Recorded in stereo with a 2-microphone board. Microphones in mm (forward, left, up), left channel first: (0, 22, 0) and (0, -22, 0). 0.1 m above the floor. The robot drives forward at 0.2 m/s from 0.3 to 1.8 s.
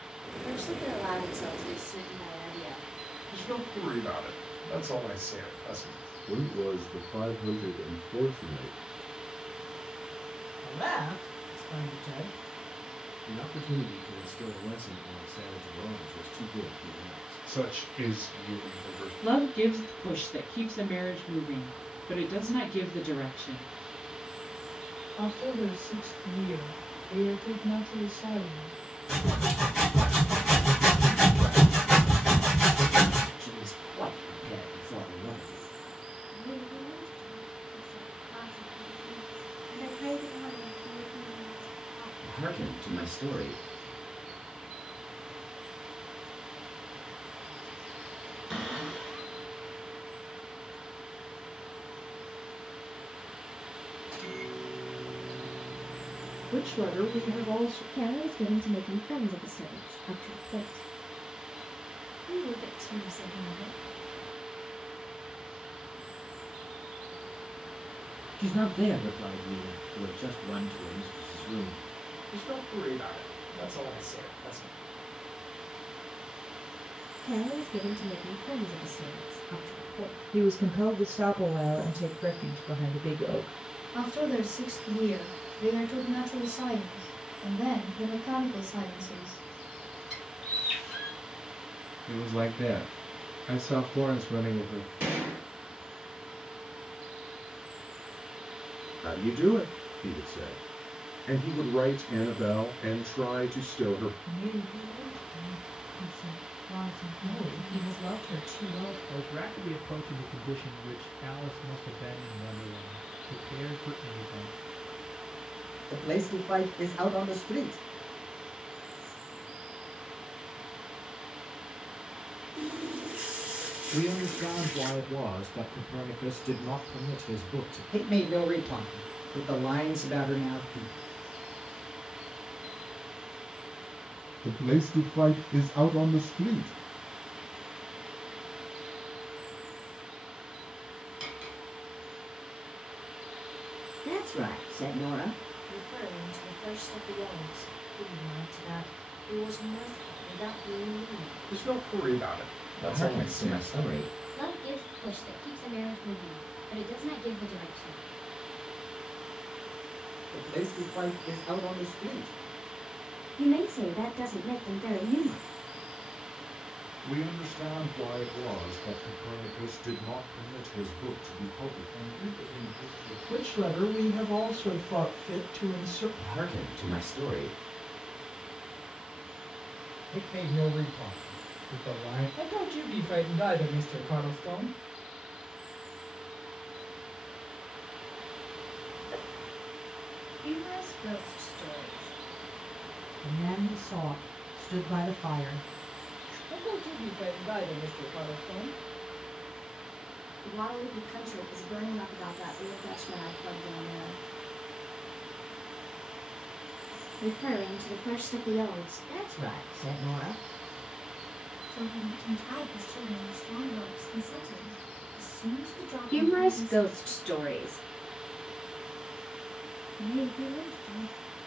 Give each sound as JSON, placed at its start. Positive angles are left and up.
{"t": 0.4, "sound": "a woman speaking", "side_deg": -10, "distance_m": 1.8}
{"t": 3.3, "sound": "a man speaking", "side_deg": -30, "distance_m": 1.8}
{"t": 6.3, "sound": "a man speaking", "side_deg": -30, "distance_m": 1.3}
{"t": 10.6, "sound": "a man speaking", "side_deg": 5, "distance_m": 1.8}
{"t": 13.3, "sound": "a man speaking", "side_deg": 25, "distance_m": 1.9}
{"t": 17.5, "sound": "a man speaking", "side_deg": -20, "distance_m": 1.2}
{"t": 19.2, "sound": "a woman speaking", "side_deg": 15, "distance_m": 1.7}
{"t": 25.2, "sound": "a woman speaking", "side_deg": -30, "distance_m": 1.9}
{"t": 29.1, "sound": "sawing", "side_deg": 10, "distance_m": 1.7}
{"t": 33.4, "sound": "a man speaking", "side_deg": 10, "distance_m": 1.7}
{"t": 36.3, "sound": "a woman speaking", "side_deg": 15, "distance_m": 1.8}
{"t": 42.2, "sound": "a man speaking", "side_deg": -15, "distance_m": 1.2}
{"t": 48.5, "sound": "a cupboard door", "side_deg": 5, "distance_m": 0.8}
{"t": 54.1, "sound": "a microwave", "side_deg": -30, "distance_m": 1.3}
{"t": 56.5, "sound": "a woman speaking", "side_deg": 0, "distance_m": 1.3}
{"t": 57.9, "sound": "a woman speaking", "side_deg": 25, "distance_m": 1.2}
{"t": 62.3, "sound": "a woman speaking", "side_deg": -10, "distance_m": 1.7}
{"t": 68.4, "sound": "a man speaking", "side_deg": 20, "distance_m": 1.3}
{"t": 72.3, "sound": "a man speaking", "side_deg": -15, "distance_m": 1.5}
{"t": 77.2, "sound": "a woman speaking", "side_deg": -20, "distance_m": 1.6}
{"t": 80.3, "sound": "a woman speaking", "side_deg": -25, "distance_m": 1.4}
{"t": 83.9, "sound": "a woman speaking", "side_deg": -10, "distance_m": 1.5}
{"t": 90.1, "sound": "a bird", "side_deg": -10, "distance_m": 2.5}
{"t": 92.1, "sound": "a man speaking", "side_deg": -20, "distance_m": 1.3}
{"t": 95.0, "sound": "a gunshot", "side_deg": -45, "distance_m": 1.6}
{"t": 99.0, "sound": "a man speaking", "side_deg": 15, "distance_m": 1.1}
{"t": 104.3, "sound": "a woman speaking", "side_deg": -10, "distance_m": 1.2}
{"t": 107.2, "sound": "a woman speaking", "side_deg": 5, "distance_m": 1.9}
{"t": 109.1, "sound": "a man speaking", "side_deg": -25, "distance_m": 1.2}
{"t": 115.9, "sound": "a man speaking", "side_deg": 0, "distance_m": 1.3}
{"t": 122.6, "sound": "a running tap", "side_deg": -25, "distance_m": 0.8}
{"t": 123.9, "sound": "a man speaking", "side_deg": 10, "distance_m": 2.0}
{"t": 127.9, "sound": "a man speaking", "side_deg": -10, "distance_m": 1.1}
{"t": 134.4, "sound": "a man speaking", "side_deg": -20, "distance_m": 1.4}
{"t": 141.2, "sound": "cutlery clinking", "side_deg": -10, "distance_m": 0.9}
{"t": 144.1, "sound": "a woman speaking", "side_deg": 20, "distance_m": 1.2}
{"t": 145.7, "sound": "a woman speaking", "side_deg": 0, "distance_m": 1.8}
{"t": 151.5, "sound": "a man speaking", "side_deg": -25, "distance_m": 1.4}
{"t": 152.8, "sound": "a man speaking", "side_deg": 40, "distance_m": 1.7}
{"t": 154.3, "sound": "a woman speaking", "side_deg": -25, "distance_m": 1.7}
{"t": 160.3, "sound": "a man speaking", "side_deg": -20, "distance_m": 1.9}
{"t": 163.4, "sound": "a woman speaking", "side_deg": -15, "distance_m": 1.1}
{"t": 167.0, "sound": "a man speaking", "side_deg": -10, "distance_m": 1.1}
{"t": 171.9, "sound": "a man speaking", "side_deg": -5, "distance_m": 1.2}
{"t": 173.3, "sound": "a woman speaking", "side_deg": 10, "distance_m": 1.7}
{"t": 176.2, "sound": "a man speaking", "side_deg": -10, "distance_m": 1.9}
{"t": 180.1, "sound": "a man speaking", "side_deg": 5, "distance_m": 1.8}
{"t": 182.4, "sound": "a man speaking", "side_deg": -5, "distance_m": 2.0}
{"t": 189.1, "sound": "tapping", "side_deg": 15, "distance_m": 1.3}
{"t": 190.4, "sound": "a woman speaking", "side_deg": 5, "distance_m": 1.3}
{"t": 193.2, "sound": "a woman speaking", "side_deg": -10, "distance_m": 1.2}
{"t": 196.5, "sound": "a man speaking", "side_deg": -30, "distance_m": 1.6}
{"t": 200.4, "sound": "a woman speaking", "side_deg": 5, "distance_m": 1.1}
{"t": 207.2, "sound": "a woman speaking", "side_deg": 35, "distance_m": 1.3}
{"t": 209.1, "sound": "a woman speaking", "side_deg": -35, "distance_m": 1.5}
{"t": 211.7, "sound": "a woman speaking", "side_deg": -25, "distance_m": 1.9}
{"t": 216.1, "sound": "a woman speaking", "side_deg": 15, "distance_m": 1.2}
{"t": 220.0, "sound": "a woman speaking", "side_deg": 15, "distance_m": 1.8}